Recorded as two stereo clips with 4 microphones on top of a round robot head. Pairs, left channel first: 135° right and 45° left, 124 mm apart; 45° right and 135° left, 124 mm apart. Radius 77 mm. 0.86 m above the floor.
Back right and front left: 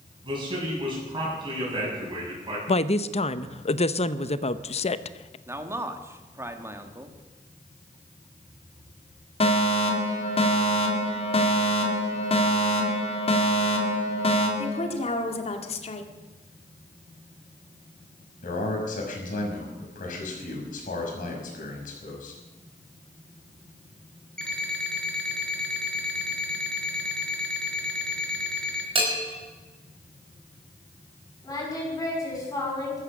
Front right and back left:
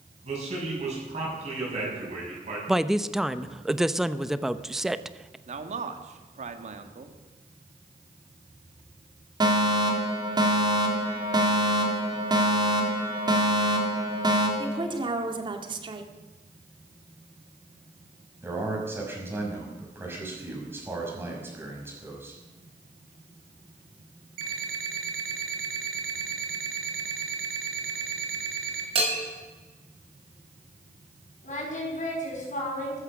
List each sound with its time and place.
0.2 s a man speaking: 95° left, 7.5 m
2.7 s a woman speaking: 135° right, 0.8 m
5.5 s a man speaking: 115° left, 1.8 m
9.4 s a fire alarm: 170° right, 3.5 m
14.6 s a woman speaking: 170° right, 1.9 m
18.4 s a man speaking: 150° right, 6 m
24.4 s an alarm clock: 140° left, 4.5 m
28.9 s a bell: 90° left, 5 m
31.4 s singing: 70° right, 6 m